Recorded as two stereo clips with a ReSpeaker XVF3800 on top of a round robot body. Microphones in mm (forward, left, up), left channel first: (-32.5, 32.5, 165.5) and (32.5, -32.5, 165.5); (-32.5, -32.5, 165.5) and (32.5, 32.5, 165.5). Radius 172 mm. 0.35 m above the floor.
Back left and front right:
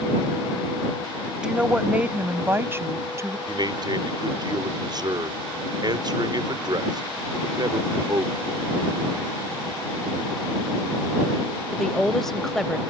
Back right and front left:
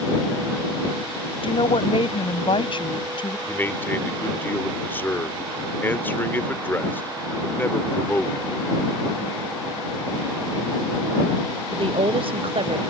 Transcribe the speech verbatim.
You know what made him invite you to the He maintained a good deal of reserve, answering if addressed, but never provoking. The oldest and clever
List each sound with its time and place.
1.4 s a woman speaking: 125° right; by 3.4 s 105° right
3.5 s a man speaking: 70° right
11.7 s a woman speaking: 50° left